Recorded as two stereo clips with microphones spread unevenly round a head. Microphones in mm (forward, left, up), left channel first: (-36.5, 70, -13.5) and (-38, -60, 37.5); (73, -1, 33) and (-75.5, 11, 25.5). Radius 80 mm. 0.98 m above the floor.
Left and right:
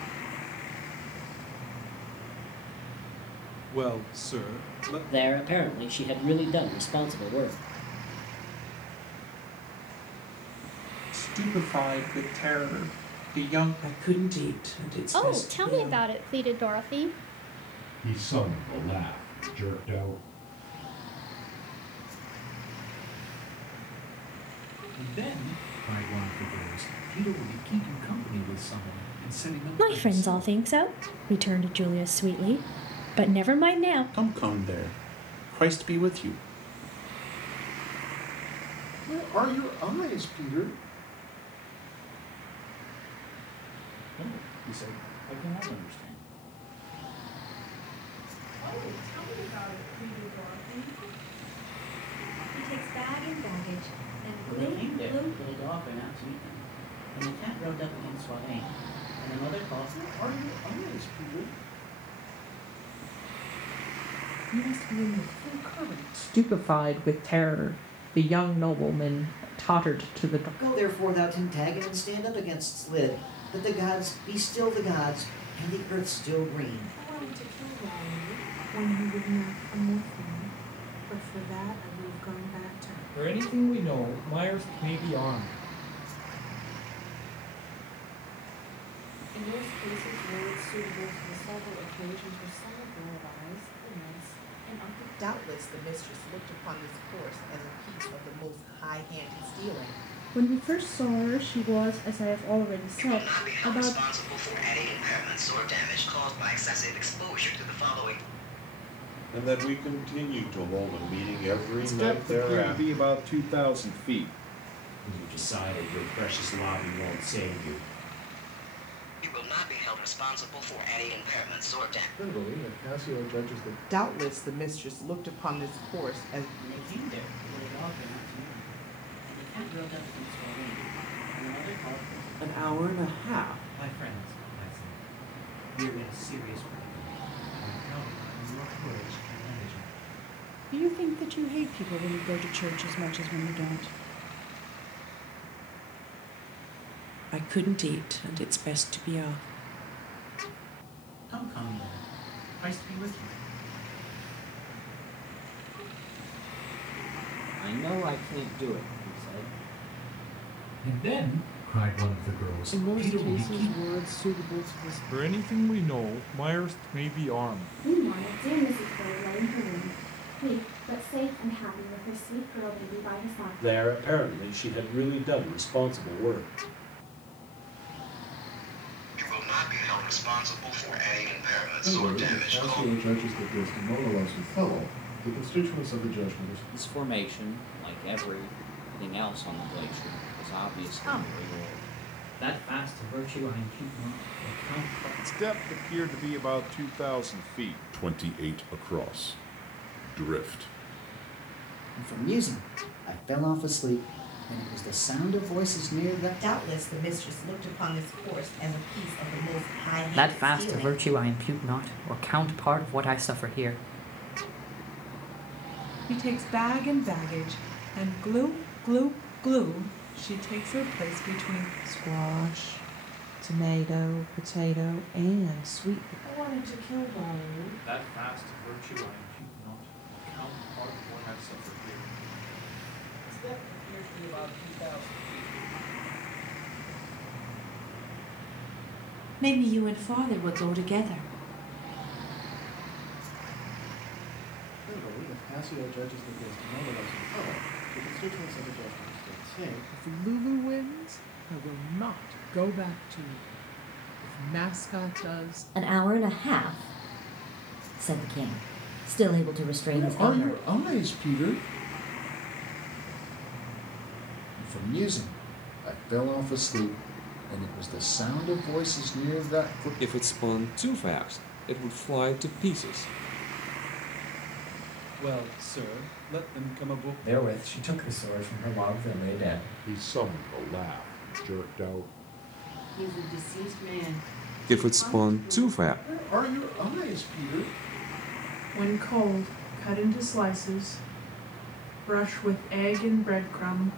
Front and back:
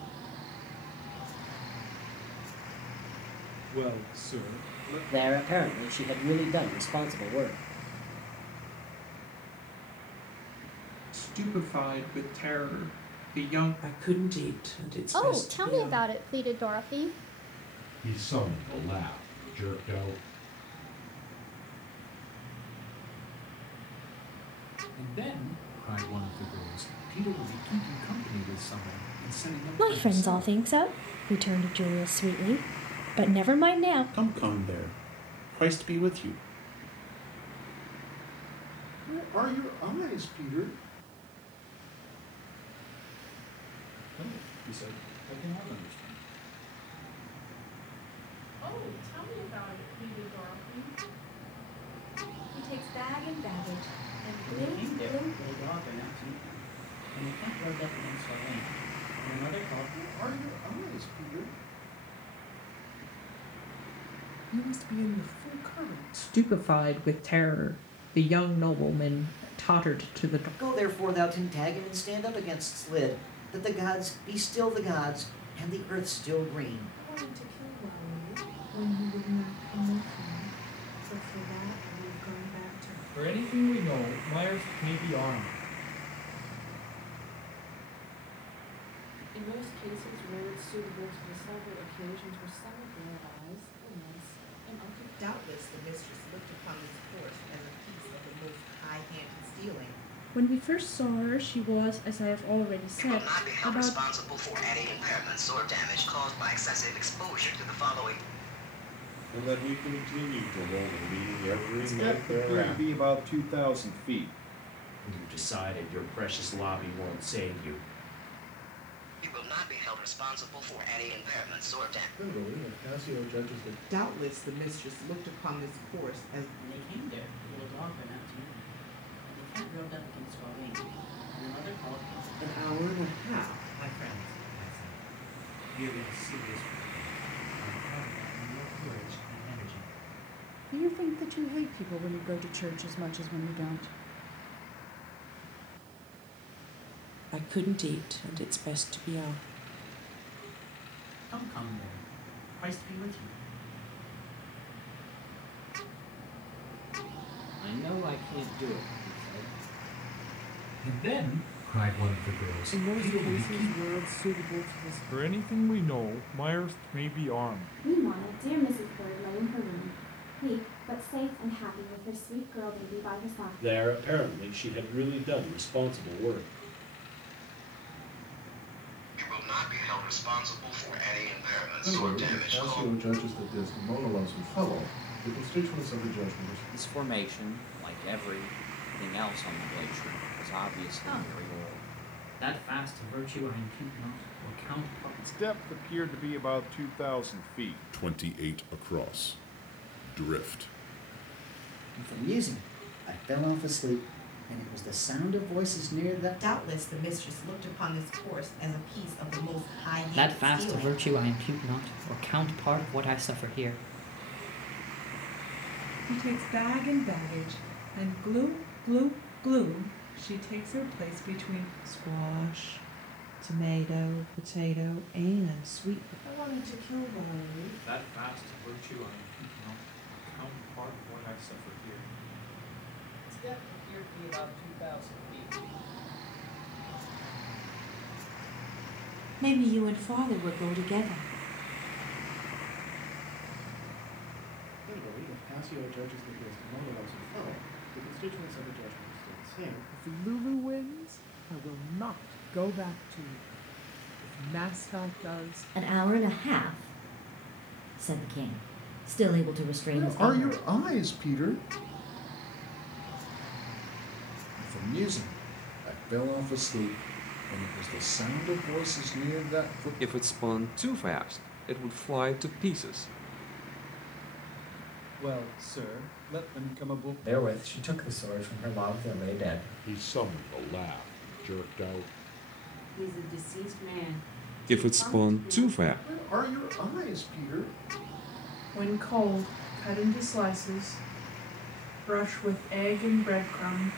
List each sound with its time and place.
3.7 s a man speaking: 165° left, 1.2 m; by 5.0 s 170° left, 2.5 m
5.1 s a man speaking: 105° left, 1.4 m
11.1 s a woman speaking: 170° right, 2.5 m
13.8 s a woman speaking: 80° left, 3.5 m
15.1 s a woman speaking: 140° right, 0.7 m
18.0 s a man speaking: 40° left, 4.5 m
25.0 s a man speaking: 55° left, 2 m
29.8 s a woman speaking: 135° right, 0.7 m
34.1 s a man speaking: 140° right, 1.5 m
39.1 s a man speaking: 135° left, 3 m
44.2 s a man speaking: 55° left, 5 m
48.6 s a woman speaking: 75° left, 4.5 m
52.5 s a woman speaking: 60° left, 4.5 m
54.4 s a man speaking: 35° left, 2 m
59.9 s a man speaking: 115° left, 2.5 m
64.5 s a woman speaking: 20° left, 1.5 m
66.1 s a woman speaking: 15° left, 0.7 m
70.6 s a man speaking: 90° left, 3 m
77.0 s a woman speaking: straight behind, 2.5 m
83.2 s a man speaking: 50° left, 4.5 m
89.3 s a woman speaking: 120° left, 3 m
95.2 s a woman speaking: 160° right, 1.9 m
100.3 s a woman speaking: 25° left, 0.8 m
103.0 s a man speaking: 65° left, 1.0 m
109.3 s a man speaking: 120° left, 3 m
111.8 s a man speaking: 135° right, 1.2 m
115.0 s a man speaking: 90° left, 3.5 m
119.2 s a man speaking: 120° left, 0.5 m
122.2 s a man speaking: 160° left, 3 m
123.9 s a woman speaking: straight behind, 1.0 m
126.6 s a man speaking: 60° left, 5 m
132.4 s a woman speaking: 150° right, 1.7 m
133.8 s a man speaking: 35° left, 5.5 m
140.7 s a woman speaking: 130° right, 0.8 m
147.3 s a woman speaking: 125° right, 1.0 m
151.3 s a man speaking: 70° left, 6 m
157.6 s a man speaking: 170° right, 1.2 m
160.8 s a man speaking: 40° left, 4.5 m
162.7 s a woman speaking: 110° left, 0.9 m
165.1 s a man speaking: 65° left, 0.7 m
167.8 s a woman speaking: 65° left, 3 m
173.6 s a man speaking: 145° left, 2.5 m
179.2 s a man speaking: 130° right, 2 m
181.8 s a man speaking: 70° left, 5 m
186.7 s a man speaking: 60° left, 1.2 m
191.0 s a woman speaking: 170° right, 2 m
192.4 s a man speaking: 40° left, 2.5 m
195.2 s a man speaking: 65° left, 0.7 m
197.9 s a man speaking: 5° left, 0.8 m
202.0 s a man speaking: 130° left, 2.5 m
206.4 s a woman speaking: 40° left, 4 m
210.2 s a man speaking: straight behind, 1.1 m
216.1 s a woman speaking: 170° left, 1.9 m
221.8 s a woman speaking: 165° right, 0.7 m
226.2 s a woman speaking: 35° left, 3 m
227.8 s a man speaking: 60° left, 3.5 m
233.3 s a man speaking: 50° left, 5.5 m
239.4 s a woman speaking: 125° right, 1.3 m
244.9 s a man speaking: 135° left, 2.5 m
249.9 s a woman speaking: 110° right, 0.6 m
255.8 s a woman speaking: 150° right, 1.1 m
259.9 s a man speaking: 60° left, 1.4 m
264.6 s a man speaking: 130° left, 2.0 m
270.0 s a man speaking: 95° left, 0.8 m
275.2 s a man speaking: 120° right, 1.5 m
277.2 s a man speaking: 85° left, 4 m
279.9 s a man speaking: 20° right, 1.0 m
283.0 s a woman speaking: 70° left, 4.5 m
284.7 s a man speaking: 165° right, 0.6 m
286.1 s a man speaking: 65° left, 5 m
288.7 s a woman speaking: 70° left, 5 m